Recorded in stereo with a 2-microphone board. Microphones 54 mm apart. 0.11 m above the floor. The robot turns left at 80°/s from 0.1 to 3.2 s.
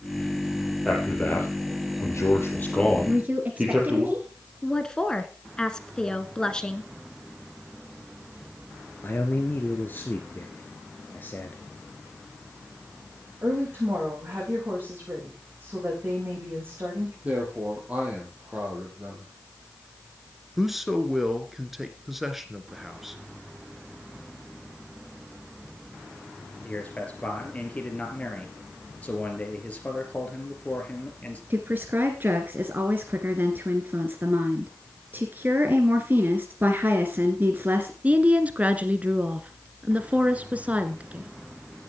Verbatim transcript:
After that, when George was gone, Were you he kept expecting me? What for? Asked Theo, blushing. I only need a little sleep, Vic, I said. Early tomorrow, have your horses ready, so that they may be in starting. Therefore, I am proud of them. Whoso will can take possession of the house. Years passed by, and he did not marry. So one day his father called him before him and To prescribe drugs is always quicker than to influence the mind. To cure a morphinist by hyoscine needs less. The Indians gradually drew off, and the forest was silent again.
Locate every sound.
0.8 s a man speaking: straight behind, 4 m; by 4.0 s 10° right, 4 m
3.0 s a woman speaking: 25° right (ahead or behind), 1.9 m; by 4.3 s 30° right (ahead or behind), 1.9 m
4.6 s a woman speaking: 15° left (ahead or behind), 1.1 m
9.0 s a man speaking: 35° left (ahead or behind), 1.4 m
13.4 s a woman speaking: 40° right (ahead or behind), 6.5 m
17.2 s a man speaking: 25° right (ahead or behind), 3 m
20.6 s a man speaking: 5° right (ahead or behind), 1.5 m
26.6 s a man speaking: 25° left (ahead or behind), 2.5 m
31.5 s a woman speaking: 40° right (ahead or behind), 1.3 m
38.0 s a woman speaking: 25° right (ahead or behind), 1.2 m